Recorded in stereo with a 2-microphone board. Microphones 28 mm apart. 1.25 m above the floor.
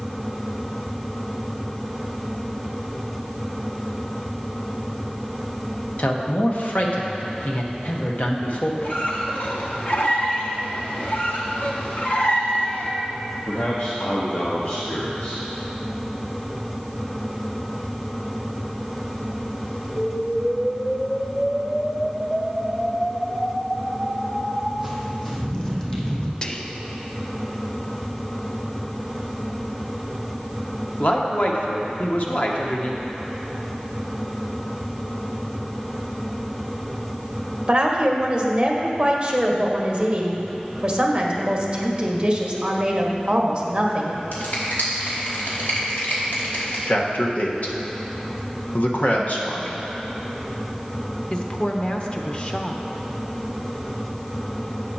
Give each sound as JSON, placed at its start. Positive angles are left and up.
{"t": 6.0, "sound": "a man speaking", "side_deg": 55, "distance_m": 1.3}
{"t": 8.8, "sound": "a squeak", "side_deg": 55, "distance_m": 1.0}
{"t": 13.5, "sound": "a man speaking", "side_deg": 75, "distance_m": 1.2}
{"t": 20.0, "sound": "an explosion", "side_deg": 85, "distance_m": 3.5}
{"t": 24.8, "sound": "footsteps", "side_deg": -5, "distance_m": 2.0}
{"t": 26.4, "sound": "whispering", "side_deg": 25, "distance_m": 0.6}
{"t": 31.0, "sound": "a man speaking", "side_deg": 50, "distance_m": 1.1}
{"t": 37.7, "sound": "a woman speaking", "side_deg": -25, "distance_m": 1.6}
{"t": 44.3, "sound": "a finger snap", "side_deg": 85, "distance_m": 3.0}
{"t": 46.9, "sound": "a man speaking", "side_deg": 55, "distance_m": 1.3}
{"t": 51.3, "sound": "a woman speaking", "side_deg": 30, "distance_m": 0.9}